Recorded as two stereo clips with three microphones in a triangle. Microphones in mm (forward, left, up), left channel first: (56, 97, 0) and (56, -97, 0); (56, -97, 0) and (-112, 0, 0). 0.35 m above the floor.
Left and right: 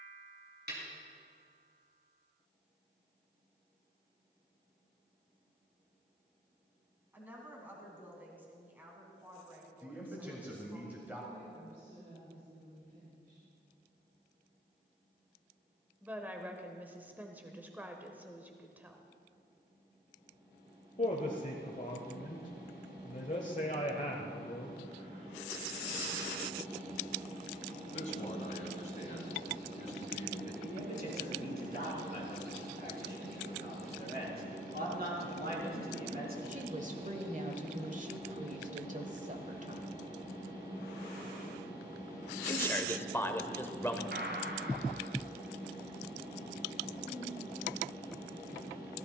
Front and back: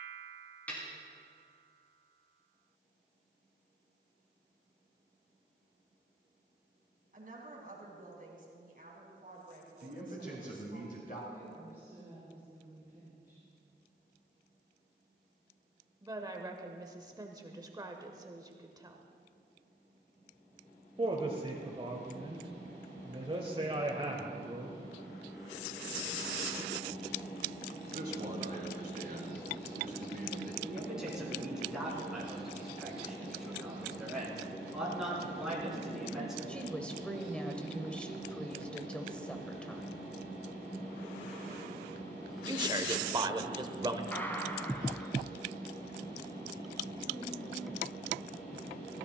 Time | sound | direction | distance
0.7 | a snare drum | 110° right | 4 m
7.1 | a woman speaking | 170° right | 3 m
9.8 | a man speaking | 10° right | 2 m
11.3 | a woman speaking | 130° right | 5.5 m
16.0 | a woman speaking | 160° right | 1.1 m
21.0 | a woman speaking | 105° left | 1.2 m
27.9 | a man speaking | 130° left | 1.9 m
30.6 | a man speaking | 125° right | 4 m
36.5 | a woman speaking | 110° right | 1.2 m
42.4 | a man speaking | 145° left | 0.9 m
44.1 | a gunshot | 110° right | 1.2 m